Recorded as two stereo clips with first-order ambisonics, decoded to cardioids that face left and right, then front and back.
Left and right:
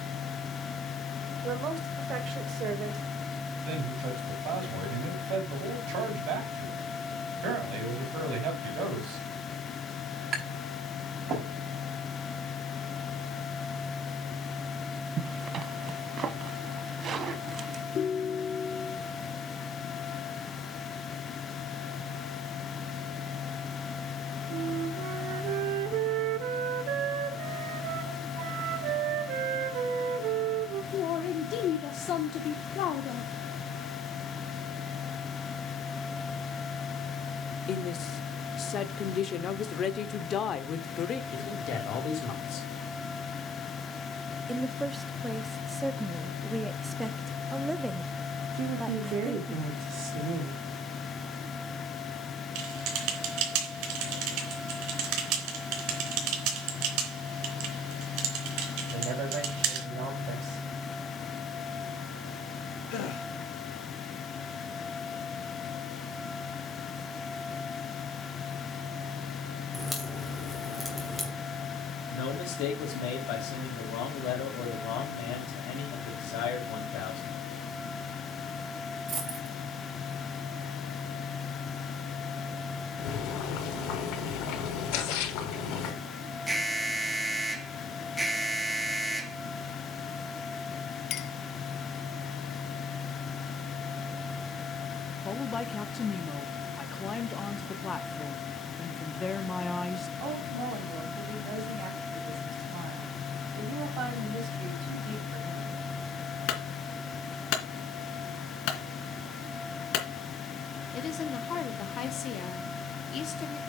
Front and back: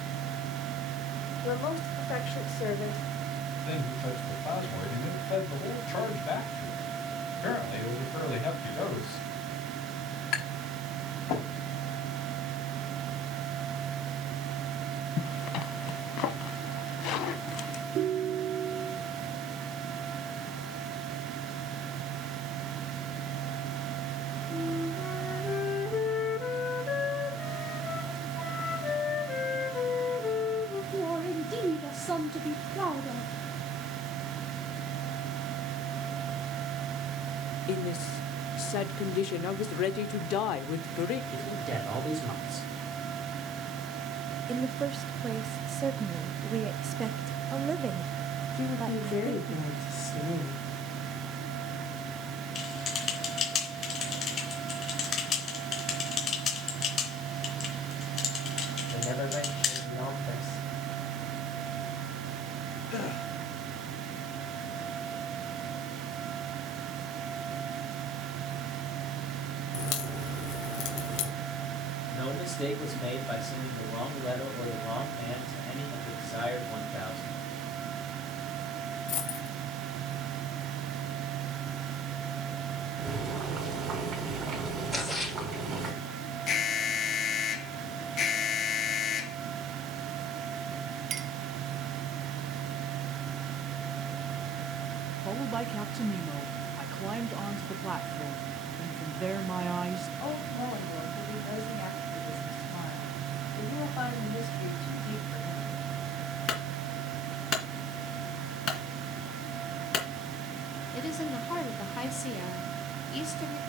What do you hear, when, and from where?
1.4 s a woman speaking: 40° right, 1.9 m
3.6 s a man speaking: 55° right, 4.5 m
10.3 s tapping: 30° right, 5 m
15.2 s a zipper: 35° right, 0.9 m
17.9 s a ringtone: 145° left, 0.6 m
24.5 s a flute: 75° right, 1.5 m
30.9 s a man speaking: 105° left, 1.2 m
37.7 s a woman speaking: 35° left, 1.3 m
41.3 s a man speaking: 120° left, 4 m
44.5 s a woman speaking: 165° right, 0.5 m
48.5 s a woman speaking: 55° right, 2 m
52.5 s typing on a keyboard: 60° right, 3.5 m
58.9 s a woman speaking: 55° right, 4.5 m
62.9 s a gasp: 55° left, 2 m
69.7 s a crack: 5° left, 2.5 m
72.1 s a man speaking: 80° left, 4 m
79.1 s a dropped coin: 35° right, 5 m
83.0 s boiling: 120° left, 3.5 m
84.9 s a splash: 85° left, 4 m
86.5 s an alarm: 15° right, 1.0 m
91.1 s a clink: 130° left, 0.7 m
95.2 s a woman speaking: 130° left, 0.7 m
100.2 s a woman speaking: 50° right, 4 m
106.5 s a clunk: 60° left, 3 m
110.9 s a woman speaking: 65° left, 1.4 m